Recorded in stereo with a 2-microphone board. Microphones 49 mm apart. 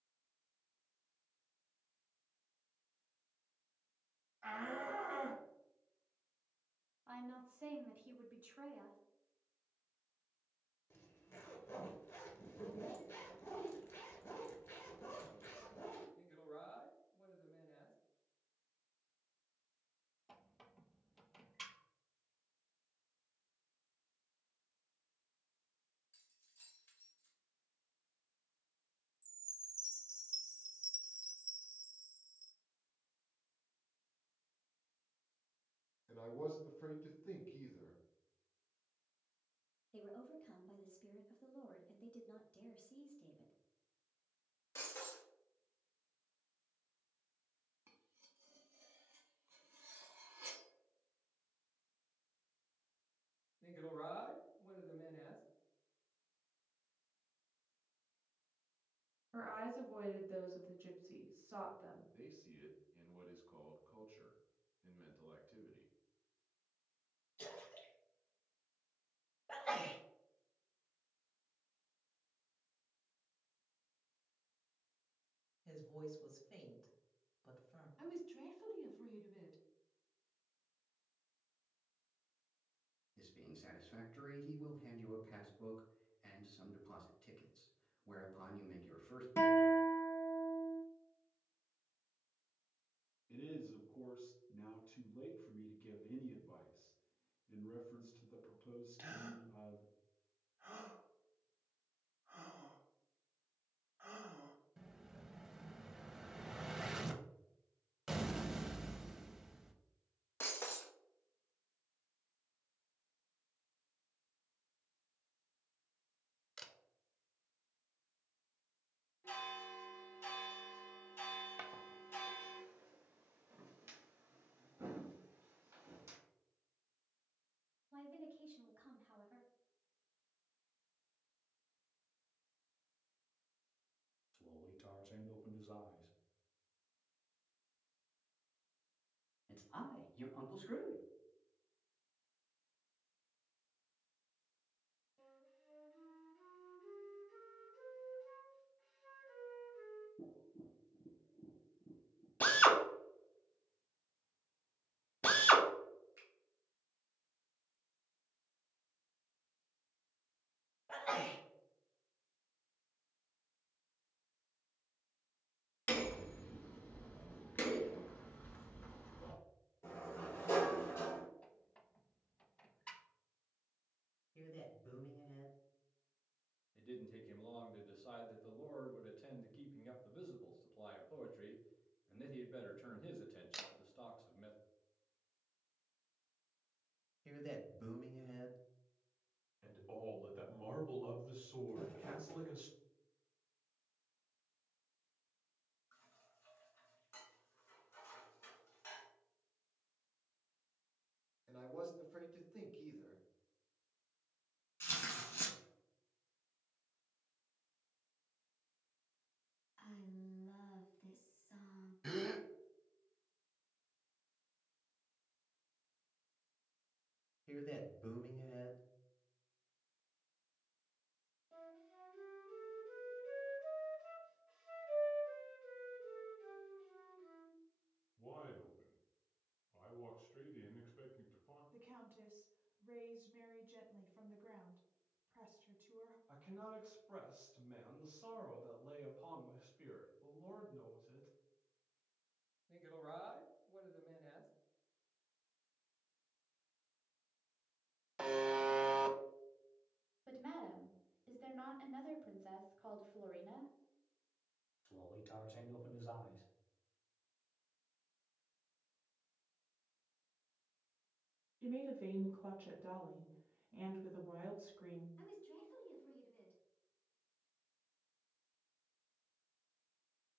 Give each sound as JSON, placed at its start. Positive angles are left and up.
{"t": 4.4, "sound": "a shout", "side_deg": -40, "distance_m": 1.6}
{"t": 7.1, "sound": "a woman speaking", "side_deg": -40, "distance_m": 1.7}
{"t": 10.9, "sound": "a zipper", "side_deg": 70, "distance_m": 1.1}
{"t": 16.1, "sound": "a woman speaking", "side_deg": 30, "distance_m": 1.4}
{"t": 20.3, "sound": "a squeak", "side_deg": 0, "distance_m": 0.6}
{"t": 26.1, "sound": "keys jangling", "side_deg": 60, "distance_m": 2.5}
{"t": 29.2, "sound": "a chime", "side_deg": -20, "distance_m": 0.7}
{"t": 36.1, "sound": "a man speaking", "side_deg": 55, "distance_m": 2.0}
{"t": 39.9, "sound": "a woman speaking", "side_deg": 30, "distance_m": 1.3}
{"t": 44.8, "sound": "breaking glass", "side_deg": 80, "distance_m": 2.5}
{"t": 47.9, "sound": "cutlery clinking", "side_deg": -65, "distance_m": 1.1}
{"t": 53.6, "sound": "a woman speaking", "side_deg": 60, "distance_m": 1.9}
{"t": 59.3, "sound": "a woman speaking", "side_deg": -60, "distance_m": 1.9}
{"t": 62.1, "sound": "a man speaking", "side_deg": -45, "distance_m": 2.0}
{"t": 67.4, "sound": "a splash", "side_deg": 55, "distance_m": 1.8}
{"t": 69.5, "sound": "a sneeze", "side_deg": 20, "distance_m": 0.9}
{"t": 75.7, "sound": "a woman speaking", "side_deg": 10, "distance_m": 1.9}
{"t": 78.0, "sound": "a woman speaking", "side_deg": 0, "distance_m": 1.3}
{"t": 83.2, "sound": "a man speaking", "side_deg": 20, "distance_m": 1.5}
{"t": 89.4, "sound": "a guitar", "side_deg": 70, "distance_m": 0.8}
{"t": 93.3, "sound": "a man speaking", "side_deg": 45, "distance_m": 2.5}
{"t": 99.0, "sound": "a gasp", "side_deg": -50, "distance_m": 0.8}
{"t": 104.8, "sound": "an explosion", "side_deg": -10, "distance_m": 0.6}
{"t": 110.4, "sound": "breaking glass", "side_deg": 55, "distance_m": 0.9}
{"t": 116.6, "sound": "a camera shutter", "side_deg": 10, "distance_m": 0.5}
{"t": 119.2, "sound": "a bell", "side_deg": 60, "distance_m": 2.5}
{"t": 121.6, "sound": "footsteps", "side_deg": -65, "distance_m": 0.7}
{"t": 127.9, "sound": "a woman speaking", "side_deg": -50, "distance_m": 2.0}
{"t": 134.3, "sound": "a man speaking", "side_deg": 15, "distance_m": 1.0}
{"t": 139.5, "sound": "a man speaking", "side_deg": 35, "distance_m": 1.4}
{"t": 145.2, "sound": "a flute", "side_deg": -5, "distance_m": 1.3}
{"t": 150.2, "sound": "tapping", "side_deg": 60, "distance_m": 2.0}
{"t": 152.4, "sound": "a drill", "side_deg": 40, "distance_m": 0.7}
{"t": 156.2, "sound": "a finger snap", "side_deg": -70, "distance_m": 2.5}
{"t": 160.9, "sound": "a sneeze", "side_deg": 20, "distance_m": 1.5}
{"t": 165.9, "sound": "hammering", "side_deg": 50, "distance_m": 1.1}
{"t": 169.8, "sound": "a sliding door", "side_deg": 80, "distance_m": 2.5}
{"t": 171.4, "sound": "a squeak", "side_deg": 25, "distance_m": 0.7}
{"t": 174.3, "sound": "a man speaking", "side_deg": 55, "distance_m": 2.0}
{"t": 176.8, "sound": "a man speaking", "side_deg": 20, "distance_m": 0.9}
{"t": 183.5, "sound": "a camera shutter", "side_deg": -5, "distance_m": 0.9}
{"t": 187.2, "sound": "a man speaking", "side_deg": -5, "distance_m": 0.9}
{"t": 189.6, "sound": "a man speaking", "side_deg": -40, "distance_m": 1.9}
{"t": 191.7, "sound": "crumpling", "side_deg": 40, "distance_m": 1.1}
{"t": 195.9, "sound": "dishes clattering", "side_deg": 65, "distance_m": 2.0}
{"t": 201.5, "sound": "a man speaking", "side_deg": -20, "distance_m": 1.3}
{"t": 204.8, "sound": "tearing paper", "side_deg": 65, "distance_m": 1.6}
{"t": 209.8, "sound": "a woman speaking", "side_deg": 50, "distance_m": 1.6}
{"t": 212.0, "sound": "a gasp", "side_deg": 5, "distance_m": 0.6}
{"t": 217.5, "sound": "a man speaking", "side_deg": 30, "distance_m": 1.0}
{"t": 221.5, "sound": "a flute", "side_deg": -20, "distance_m": 1.3}
{"t": 228.2, "sound": "a man speaking", "side_deg": 50, "distance_m": 1.5}
{"t": 231.7, "sound": "a woman speaking", "side_deg": -50, "distance_m": 2.0}
{"t": 236.3, "sound": "a man speaking", "side_deg": -30, "distance_m": 1.8}
{"t": 242.7, "sound": "a woman speaking", "side_deg": -10, "distance_m": 1.1}
{"t": 248.2, "sound": "a buzzer", "side_deg": -20, "distance_m": 0.5}
{"t": 250.3, "sound": "a woman speaking", "side_deg": -25, "distance_m": 1.5}
{"t": 254.8, "sound": "a man speaking", "side_deg": 40, "distance_m": 1.2}
{"t": 261.6, "sound": "a woman speaking", "side_deg": -45, "distance_m": 1.6}
{"t": 265.2, "sound": "a woman speaking", "side_deg": 50, "distance_m": 2.0}